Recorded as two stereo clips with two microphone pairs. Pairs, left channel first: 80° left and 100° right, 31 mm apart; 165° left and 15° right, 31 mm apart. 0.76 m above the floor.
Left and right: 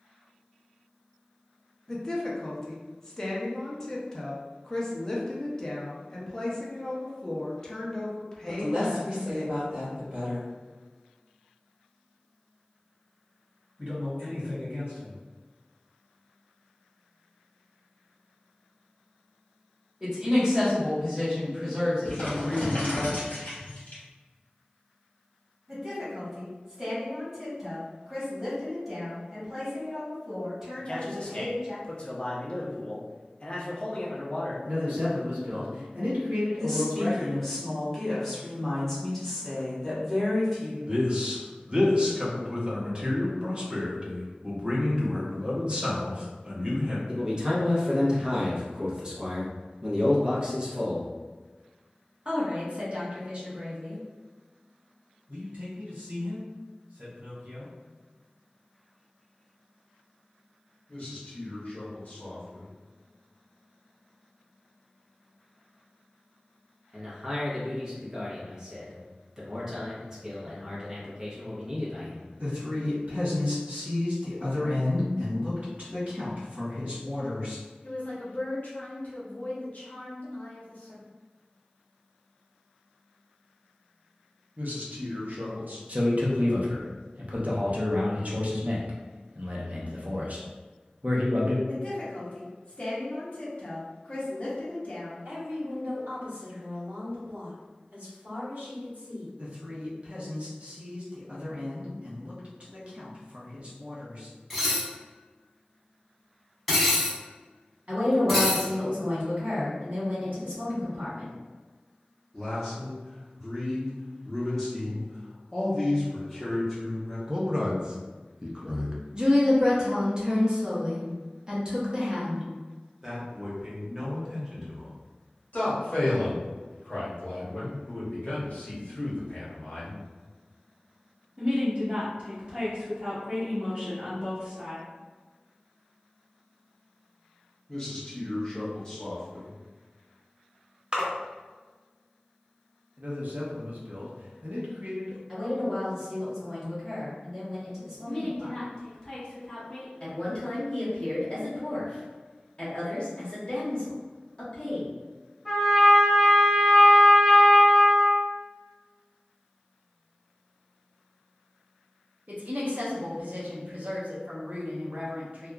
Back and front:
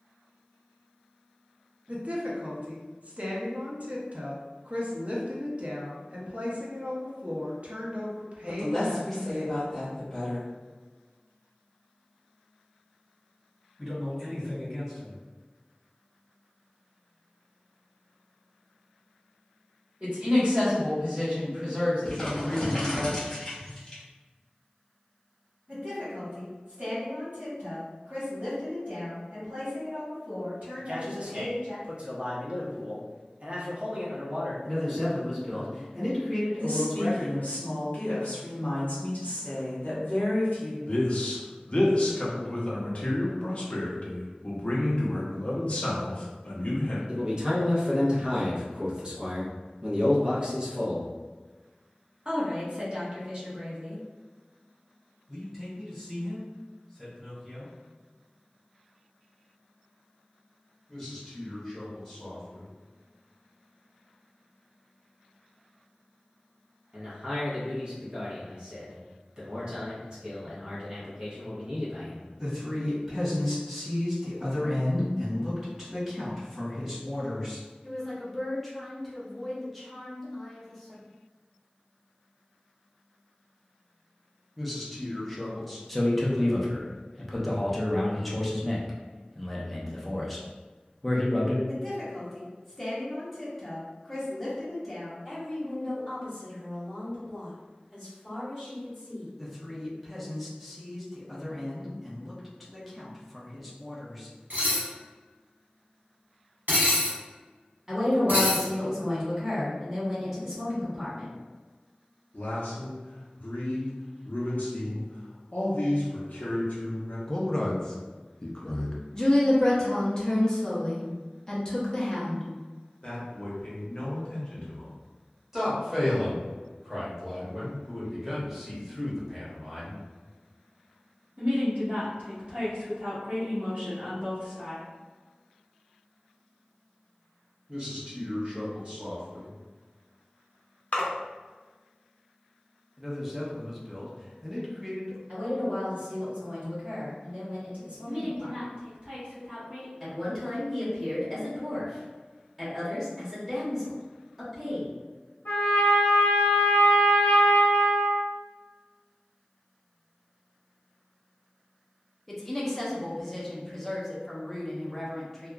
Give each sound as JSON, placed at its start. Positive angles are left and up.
{"t": 1.9, "sound": "a woman speaking", "azimuth_deg": 15, "distance_m": 0.6}
{"t": 8.5, "sound": "a woman speaking", "azimuth_deg": -115, "distance_m": 1.2}
{"t": 13.8, "sound": "a man speaking", "azimuth_deg": -90, "distance_m": 1.7}
{"t": 20.0, "sound": "a woman speaking", "azimuth_deg": -25, "distance_m": 1.5}
{"t": 22.1, "sound": "crumpling", "azimuth_deg": 100, "distance_m": 1.0}
{"t": 25.7, "sound": "a woman speaking", "azimuth_deg": -20, "distance_m": 1.6}
{"t": 30.8, "sound": "a man speaking", "azimuth_deg": 30, "distance_m": 0.6}
{"t": 34.6, "sound": "a man speaking", "azimuth_deg": -95, "distance_m": 1.6}
{"t": 36.6, "sound": "a woman speaking", "azimuth_deg": 160, "distance_m": 1.1}
{"t": 40.9, "sound": "a man speaking", "azimuth_deg": -150, "distance_m": 0.7}
{"t": 47.1, "sound": "a man speaking", "azimuth_deg": -55, "distance_m": 0.7}
{"t": 52.2, "sound": "a woman speaking", "azimuth_deg": -55, "distance_m": 0.8}
{"t": 55.3, "sound": "a man speaking", "azimuth_deg": -90, "distance_m": 1.3}
{"t": 60.9, "sound": "a man speaking", "azimuth_deg": 85, "distance_m": 1.0}
{"t": 66.9, "sound": "a man speaking", "azimuth_deg": -40, "distance_m": 0.8}
{"t": 72.4, "sound": "a man speaking", "azimuth_deg": -90, "distance_m": 1.7}
{"t": 77.8, "sound": "a woman speaking", "azimuth_deg": 85, "distance_m": 0.8}
{"t": 84.6, "sound": "a man speaking", "azimuth_deg": -105, "distance_m": 0.8}
{"t": 85.9, "sound": "a man speaking", "azimuth_deg": -105, "distance_m": 0.6}
{"t": 91.7, "sound": "a woman speaking", "azimuth_deg": 80, "distance_m": 0.8}
{"t": 95.2, "sound": "a woman speaking", "azimuth_deg": -90, "distance_m": 1.2}
{"t": 99.4, "sound": "a man speaking", "azimuth_deg": -100, "distance_m": 0.9}
{"t": 104.5, "sound": "dishes clattering", "azimuth_deg": -10, "distance_m": 1.2}
{"t": 107.9, "sound": "a woman speaking", "azimuth_deg": -80, "distance_m": 1.5}
{"t": 112.3, "sound": "a man speaking", "azimuth_deg": 175, "distance_m": 0.7}
{"t": 117.3, "sound": "a man speaking", "azimuth_deg": -140, "distance_m": 0.5}
{"t": 119.1, "sound": "a woman speaking", "azimuth_deg": -145, "distance_m": 0.7}
{"t": 123.0, "sound": "a man speaking", "azimuth_deg": -160, "distance_m": 1.0}
{"t": 125.5, "sound": "a man speaking", "azimuth_deg": 65, "distance_m": 1.1}
{"t": 131.4, "sound": "a woman speaking", "azimuth_deg": -50, "distance_m": 0.9}
{"t": 137.7, "sound": "a man speaking", "azimuth_deg": 20, "distance_m": 1.2}
{"t": 140.9, "sound": "a splash", "azimuth_deg": -155, "distance_m": 0.6}
{"t": 143.0, "sound": "a man speaking", "azimuth_deg": -90, "distance_m": 0.7}
{"t": 145.3, "sound": "a woman speaking", "azimuth_deg": -25, "distance_m": 1.5}
{"t": 148.1, "sound": "a woman speaking", "azimuth_deg": 25, "distance_m": 1.3}
{"t": 150.0, "sound": "a woman speaking", "azimuth_deg": 85, "distance_m": 1.0}
{"t": 155.4, "sound": "a trumpet", "azimuth_deg": 170, "distance_m": 1.0}
{"t": 162.3, "sound": "a woman speaking", "azimuth_deg": -110, "distance_m": 0.6}